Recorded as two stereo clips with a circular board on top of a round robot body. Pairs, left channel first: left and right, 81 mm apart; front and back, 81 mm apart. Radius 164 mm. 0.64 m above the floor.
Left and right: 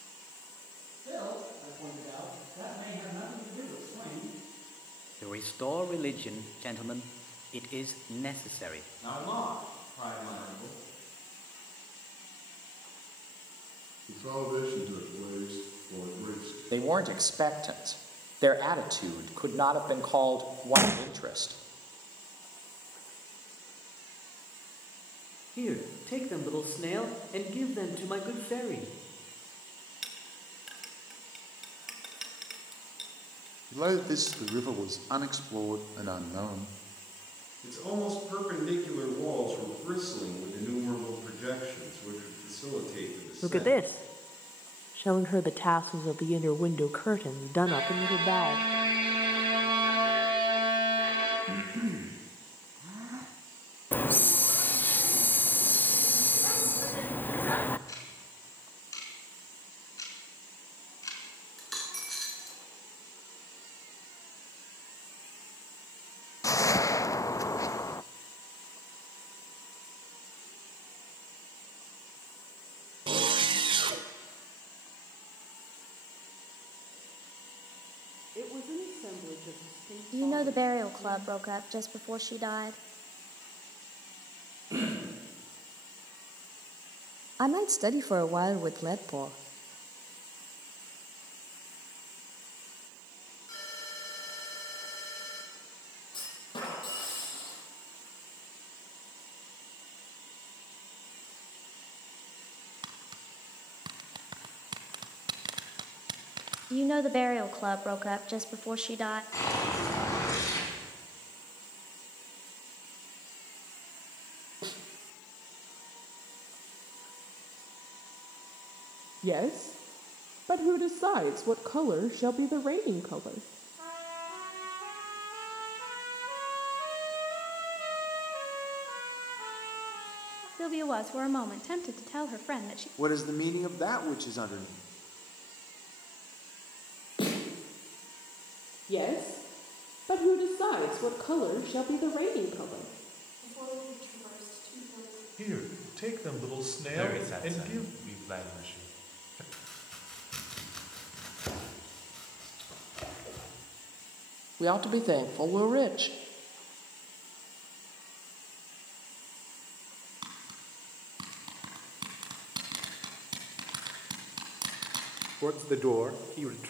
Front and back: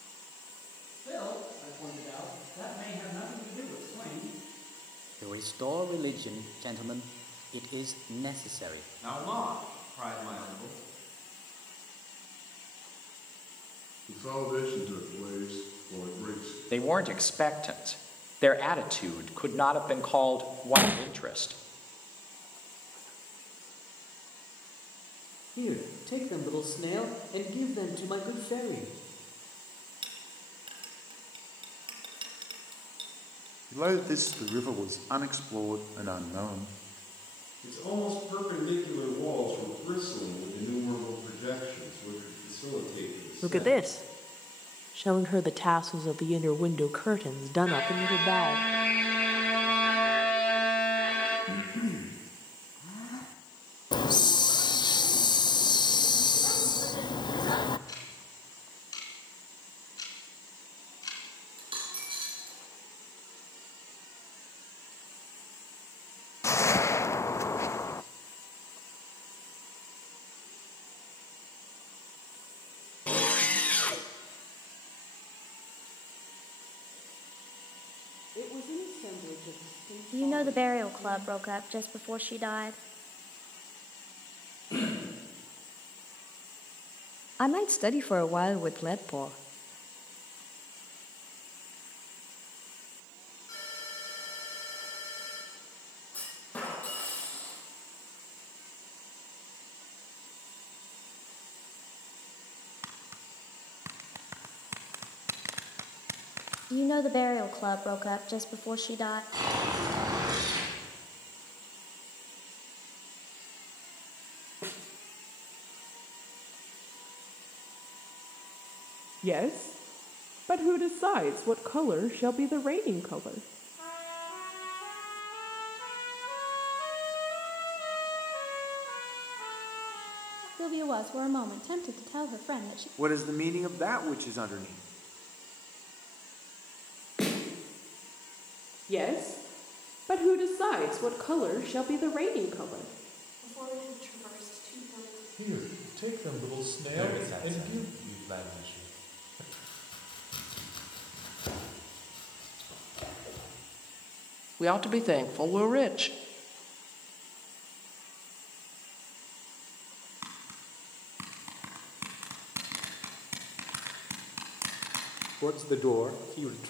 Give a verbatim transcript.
Still, I pointed out, that may have nothing to do with swing. To restore religion, gentlemen, it is necessary. Now, Mark, cried my uncle. The salvation took place for a great... They weren't expectant. Their attitude could not have been called one of interest. Here, take them, little snail, and give them to my good fairy. Below this, the river was unexplored and unknown. Its almost perpendicular walls were bristling with innumerable projections which would facilitate the descent. Look at this. Showing her the tassels of the inner window curtains done up in little bags. You know the burial club broke up just before she died. I might study for a while with Ledpaw. You know the burial club broke up just before she died. Yes, but who decides what color shall be the reigning color? Sylvia was, for a moment, tempted to tell her friend that she... What is the meaning of that which is underneath? Yes, but who decides what color shall be the reigning color? Here, take them, little snail, and give me blandish. We ought to be thankful we're rich. Towards the door, he retreated.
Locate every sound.
1.1 s a man speaking: 65° right, 9 m; by 4.4 s 50° right, 10.5 m
5.2 s a man speaking: 160° left, 1.8 m
9.0 s a man speaking: 95° left, 8 m
14.1 s a man speaking: 75° right, 8.5 m
16.7 s a man speaking: 75° right, 1.9 m
20.8 s a gunshot: 125° right, 0.9 m
25.6 s a man speaking: 20° left, 2.5 m
30.0 s a clink: 175° right, 3 m
33.7 s a man speaking: 125° right, 1.9 m
37.6 s a man speaking: straight ahead, 8.5 m
43.4 s a woman speaking: 95° left, 1.1 m
47.7 s a violin: 75° right, 5.5 m
51.5 s breathing: 35° right, 3 m
53.9 s a hiss: 25° left, 0.7 m
57.9 s ticking: 40° left, 4.5 m
61.6 s a dropped coin: straight behind, 5.5 m
66.4 s a whoosh: 50° left, 0.6 m
73.1 s a zipper: 75° right, 0.7 m
78.3 s a woman speaking: 20° right, 2.5 m
80.1 s a woman speaking: 115° right, 1.3 m
84.7 s throat clearing: 40° right, 9 m
87.4 s a woman speaking: 70° right, 0.8 m
93.5 s a ringtone: 45° left, 8.5 m
96.1 s a clunk: 70° left, 10 m
102.8 s tapping: 120° right, 1.2 m
106.7 s a woman speaking: 10° right, 1.7 m
109.3 s a whoosh: 140° left, 6 m
114.6 s a snare drum: 115° right, 2 m
119.2 s a woman speaking: 120° right, 0.9 m
123.8 s a trumpet: 45° right, 3.5 m
130.6 s a woman speaking: 170° left, 1.5 m
133.0 s a man speaking: 120° left, 1.7 m
137.2 s a snare drum: 85° left, 8 m
138.9 s a woman speaking: 90° left, 2 m
143.4 s a woman speaking: 95° right, 7.5 m
145.4 s a man speaking: 170° right, 3.5 m
146.9 s a man speaking: 170° right, 3.5 m
149.5 s chopping: 5° left, 4 m
154.6 s a woman speaking: 100° right, 1.6 m
160.2 s tapping: 120° right, 3.5 m
165.4 s a man speaking: 25° right, 2 m